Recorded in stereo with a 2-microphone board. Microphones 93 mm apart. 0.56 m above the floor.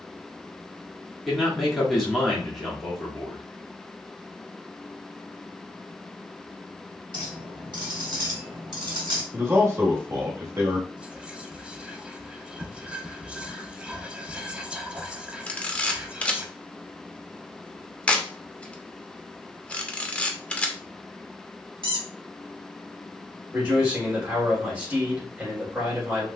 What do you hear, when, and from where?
1.3 s a man speaking: centre (ahead or behind), 1.3 m
7.1 s a clink: 60° right (ahead or behind), 1.4 m
9.3 s a man speaking: 30° right (ahead or behind), 1.2 m
11.0 s whispering: 10° right (ahead or behind), 0.6 m
15.5 s a camera shutter: 10° left (ahead or behind), 0.6 m
21.8 s a squeak: 65° right (ahead or behind), 1.1 m
23.5 s a man speaking: 20° right (ahead or behind), 1.8 m